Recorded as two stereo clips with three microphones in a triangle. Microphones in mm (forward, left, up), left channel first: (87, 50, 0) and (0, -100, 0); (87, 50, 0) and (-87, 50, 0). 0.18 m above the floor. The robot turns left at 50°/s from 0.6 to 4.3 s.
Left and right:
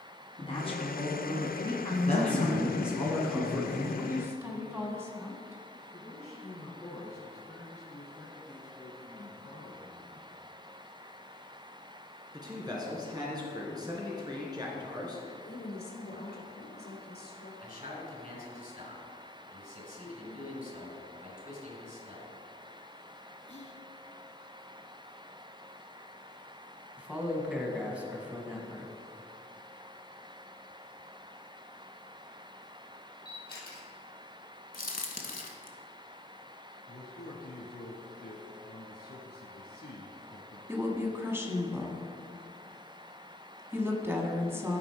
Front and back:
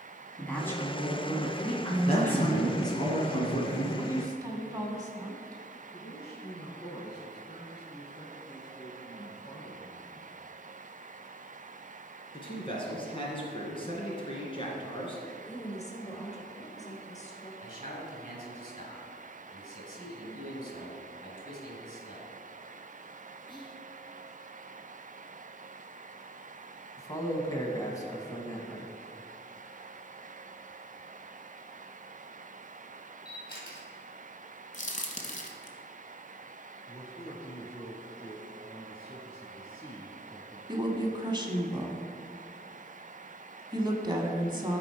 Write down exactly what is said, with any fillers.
Natural. That's something. It's all about comfort. Can you tell us now? The two vessels had as crew seventy-three jack-tars. Even the single entrepreneurs and construct. I shouted to Hansen to stop, and he succeeded in doing so by twisting his sled. The following paragraphs are from that article. It will be a crushing blow. He looked at her and saw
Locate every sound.
0.4 s a woman speaking: 70° left, 1.8 m; by 2.9 s 45° right, 1.8 m
1.9 s a man speaking: 40° left, 2 m; by 3.9 s 55° right, 2 m
4.0 s a woman speaking: 155° right, 1.5 m; by 5.6 s 170° right, 1.5 m
5.9 s a man speaking: 15° right, 3 m
12.3 s a man speaking: 55° right, 1.9 m
15.4 s a woman speaking: 50° left, 2.5 m
17.6 s a man speaking: 150° right, 2.5 m
23.5 s whispering: 50° left, 1.5 m
27.0 s a man speaking: 45° right, 1.3 m
33.2 s a camera shutter: 30° left, 3 m
34.7 s a crack: 35° left, 1.1 m
36.9 s a man speaking: 65° left, 3 m
40.7 s a woman speaking: 175° right, 1.0 m